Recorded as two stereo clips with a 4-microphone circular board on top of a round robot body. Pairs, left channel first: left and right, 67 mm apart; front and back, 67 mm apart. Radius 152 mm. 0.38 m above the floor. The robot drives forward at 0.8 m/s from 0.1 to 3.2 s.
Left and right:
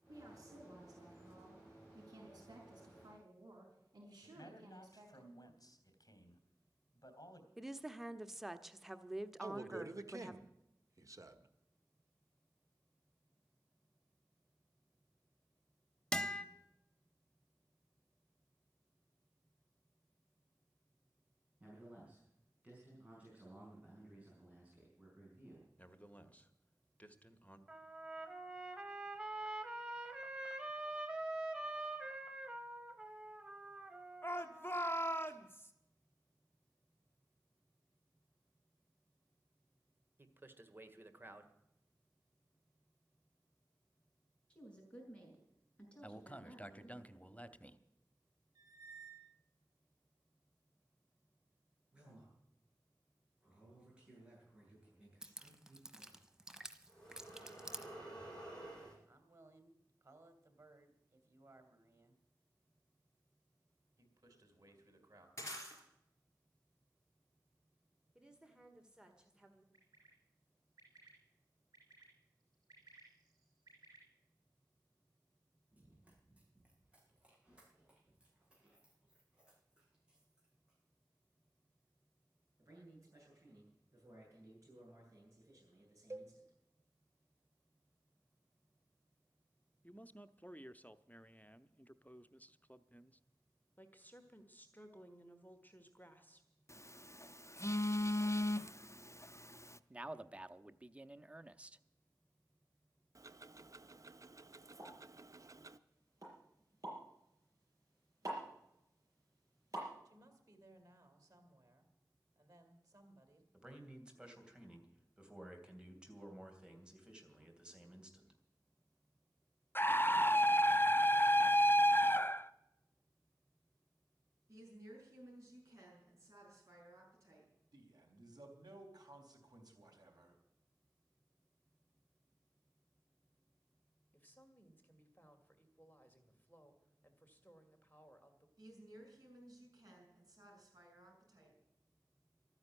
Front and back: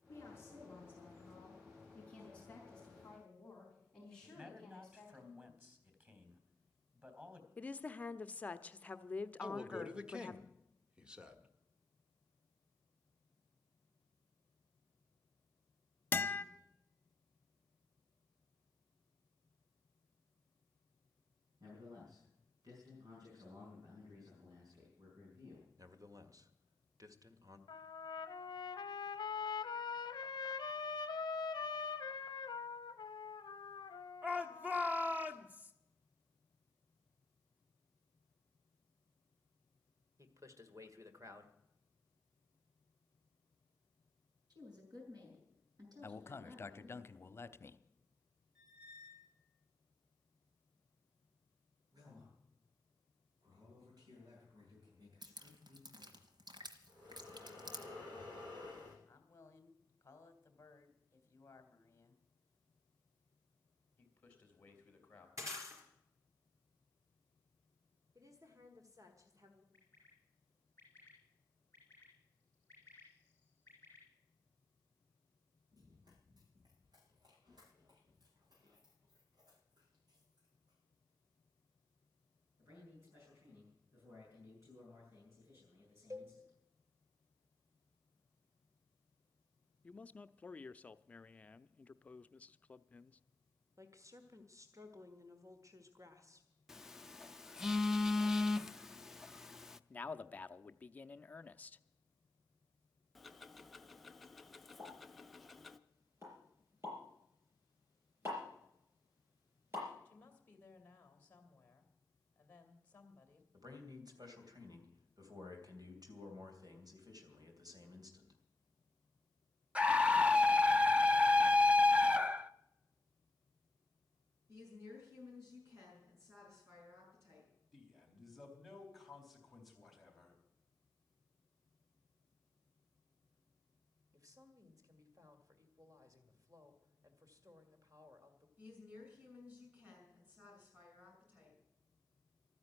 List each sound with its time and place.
0.1 s a woman speaking: 55° right, 5 m; by 5.2 s 85° right, 4 m
4.2 s a man speaking: 115° left, 3.5 m
7.6 s a woman speaking: 10° right, 1.1 m
9.4 s a man speaking: 110° right, 1.5 m
16.1 s a guitar: 25° left, 1.2 m
21.6 s a man speaking: 160° right, 5 m
25.8 s a man speaking: 155° left, 1.7 m
27.7 s a trumpet: 15° right, 0.9 m
34.2 s a shout: 125° left, 1.5 m
40.2 s a man speaking: 145° right, 1.9 m
44.5 s a woman speaking: 165° left, 6 m
46.0 s a man speaking: 30° left, 1.0 m
48.5 s a squeak: 110° right, 6 m
51.9 s a man speaking: 165° right, 8.5 m
55.2 s dripping: 170° right, 1.1 m
56.9 s breathing: 170° left, 8 m
59.1 s a man speaking: 55° right, 2 m
64.0 s a man speaking: 70° right, 4 m
65.4 s breaking glass: 135° left, 4.5 m
68.2 s a woman speaking: 165° right, 2 m
69.7 s a bird: 65° right, 4 m
75.7 s running footsteps: 160° right, 5 m; by 80.8 s 165° right, 10 m
82.6 s a man speaking: 135° right, 8.5 m
86.1 s a cowbell: 140° right, 1.4 m
89.8 s a man speaking: 50° left, 0.8 m
93.8 s a woman speaking: 150° left, 1.6 m
96.7 s a phone buzzing: 100° left, 0.7 m
99.9 s a man speaking: 40° right, 0.8 m
103.2 s ticking: 90° right, 0.8 m
104.8 s a pop: 130° right, 6.5 m
110.0 s a woman speaking: 65° right, 3 m
113.5 s a man speaking: 165° right, 3 m
119.8 s a scream: 120° left, 0.9 m
124.5 s a woman speaking: 135° right, 6.5 m
127.7 s a man speaking: 95° right, 4 m
134.1 s a woman speaking: 150° left, 2.5 m
138.6 s a woman speaking: 115° right, 7 m